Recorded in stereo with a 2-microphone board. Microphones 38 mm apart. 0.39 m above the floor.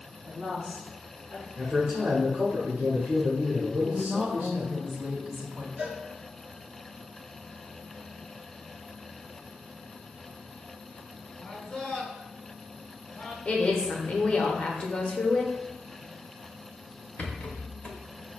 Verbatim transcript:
At last. After a time, the culprit began to feel the need of a little selfish things later disappointment. It is something we all have to go through with.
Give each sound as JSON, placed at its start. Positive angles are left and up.
{"t": 0.2, "sound": "a woman speaking", "side_deg": -30, "distance_m": 2.5}
{"t": 1.6, "sound": "a man speaking", "side_deg": -40, "distance_m": 1.1}
{"t": 3.8, "sound": "a woman speaking", "side_deg": -30, "distance_m": 1.4}
{"t": 5.8, "sound": "a cowbell", "side_deg": -35, "distance_m": 2.5}
{"t": 11.4, "sound": "a man speaking", "side_deg": 20, "distance_m": 1.6}
{"t": 13.4, "sound": "a woman speaking", "side_deg": 30, "distance_m": 0.9}
{"t": 17.2, "sound": "a rattle", "side_deg": 35, "distance_m": 0.8}